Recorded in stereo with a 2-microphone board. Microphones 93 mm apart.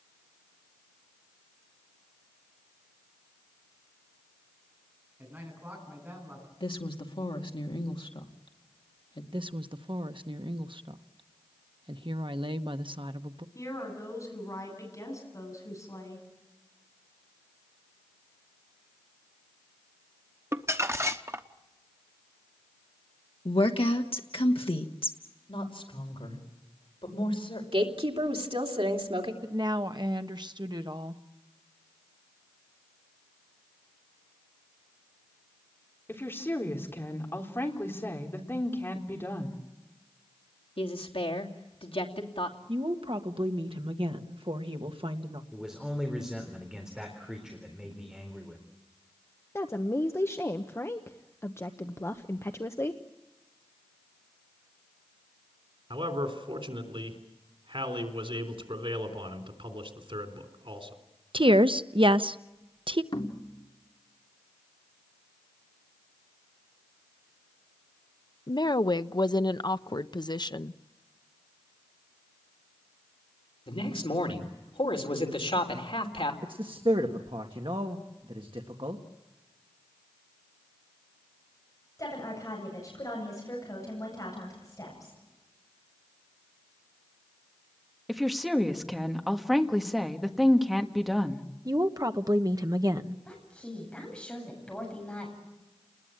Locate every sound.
5.2 s a man speaking: 20° right (ahead or behind), 9.5 m
6.6 s a woman speaking: 60° left (ahead or behind), 2.5 m
9.3 s a woman speaking: 65° right (ahead or behind), 1.0 m
13.6 s a woman speaking: 35° left (ahead or behind), 9 m
20.5 s crumpling: 30° right (ahead or behind), 0.9 m
23.4 s a woman speaking: 75° left (ahead or behind), 1.4 m
25.5 s a woman speaking: 70° left (ahead or behind), 5 m
27.7 s a woman speaking: 80° right, 3 m
29.4 s a woman speaking: 50° right (ahead or behind), 1.3 m
36.1 s a woman speaking: 25° left (ahead or behind), 3.5 m
40.8 s a woman speaking: 80° left, 3 m
42.7 s a woman speaking: 70° right (ahead or behind), 1.6 m
45.5 s a man speaking: 5° right (ahead or behind), 3.5 m
49.5 s a woman speaking: 30° left (ahead or behind), 1.0 m
55.9 s a man speaking: 70° right (ahead or behind), 3.5 m
61.3 s a woman speaking: 65° right (ahead or behind), 0.8 m
63.1 s knocking: 60° left (ahead or behind), 2.5 m
68.5 s a woman speaking: 50° left (ahead or behind), 0.6 m
73.7 s a man speaking: 75° left (ahead or behind), 3.5 m
76.4 s a man speaking: 65° right (ahead or behind), 1.7 m
82.0 s a woman speaking: 40° left (ahead or behind), 8.5 m
88.1 s a woman speaking: centre (ahead or behind), 1.5 m
91.7 s a woman speaking: 40° right (ahead or behind), 1.1 m
93.2 s a woman speaking: 10° left (ahead or behind), 8.5 m